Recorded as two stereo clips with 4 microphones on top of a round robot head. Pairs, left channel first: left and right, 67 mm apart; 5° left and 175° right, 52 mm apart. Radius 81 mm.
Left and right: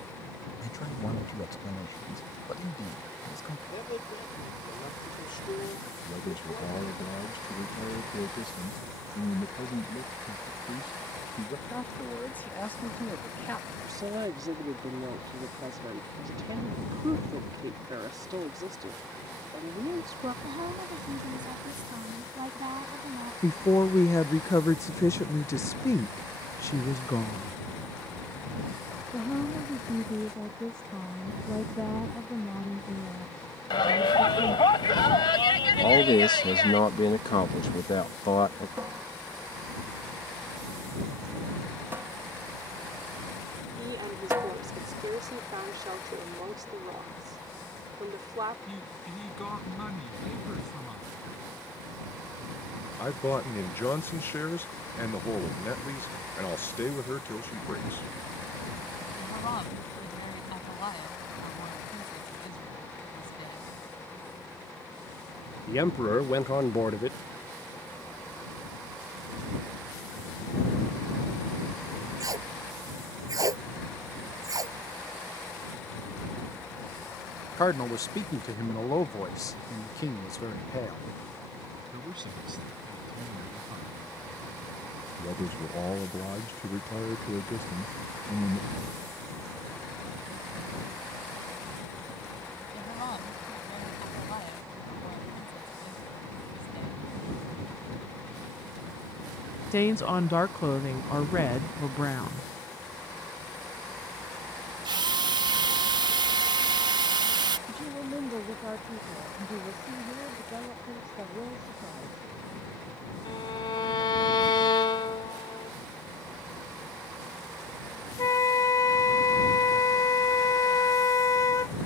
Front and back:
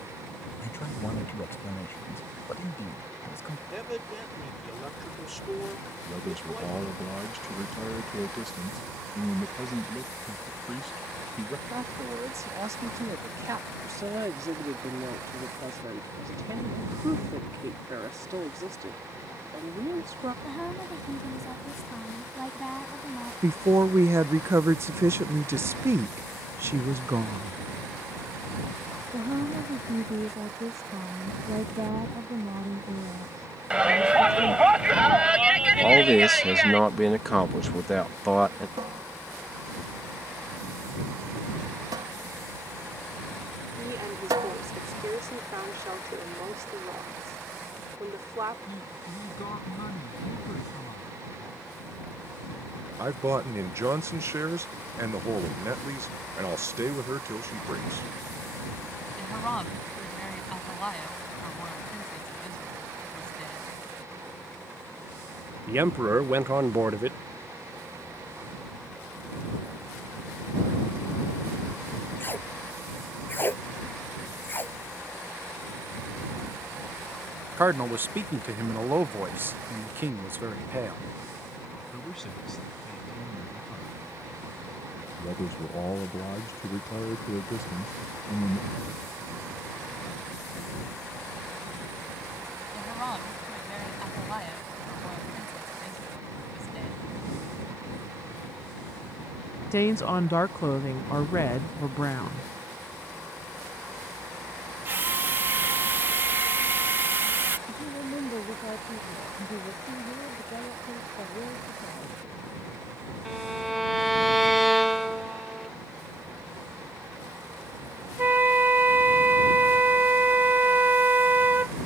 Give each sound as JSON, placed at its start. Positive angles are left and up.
{"t": 0.6, "sound": "a man speaking", "azimuth_deg": 50}
{"t": 3.7, "sound": "a man speaking", "azimuth_deg": 100}
{"t": 6.0, "sound": "a man speaking", "azimuth_deg": 100}
{"t": 11.7, "sound": "a man speaking", "azimuth_deg": 155}
{"t": 13.8, "sound": "a woman speaking", "azimuth_deg": -135}
{"t": 20.4, "sound": "a woman speaking", "azimuth_deg": -80}
{"t": 23.4, "sound": "a woman speaking", "azimuth_deg": 145}
{"t": 29.1, "sound": "a woman speaking", "azimuth_deg": 170}
{"t": 33.7, "sound": "a shout", "azimuth_deg": 115}
{"t": 35.8, "sound": "a man speaking", "azimuth_deg": 95}
{"t": 38.8, "sound": "a cupboard door", "azimuth_deg": -155}
{"t": 43.8, "sound": "a woman speaking", "azimuth_deg": -130}
{"t": 48.7, "sound": "a man speaking", "azimuth_deg": 5}
{"t": 53.0, "sound": "a man speaking", "azimuth_deg": 150}
{"t": 59.2, "sound": "a woman speaking", "azimuth_deg": 80}
{"t": 65.7, "sound": "a man speaking", "azimuth_deg": 140}
{"t": 72.2, "sound": "tape being pulled", "azimuth_deg": -55}
{"t": 77.6, "sound": "a man speaking", "azimuth_deg": 135}
{"t": 81.7, "sound": "a man speaking", "azimuth_deg": -80}
{"t": 85.2, "sound": "a man speaking", "azimuth_deg": 30}
{"t": 92.7, "sound": "a woman speaking", "azimuth_deg": 95}
{"t": 99.7, "sound": "a woman speaking", "azimuth_deg": 40}
{"t": 104.8, "sound": "a drill", "azimuth_deg": -115}
{"t": 107.7, "sound": "a woman speaking", "azimuth_deg": -10}
{"t": 113.2, "sound": "a violin", "azimuth_deg": 95}
{"t": 118.2, "sound": "a flute", "azimuth_deg": 130}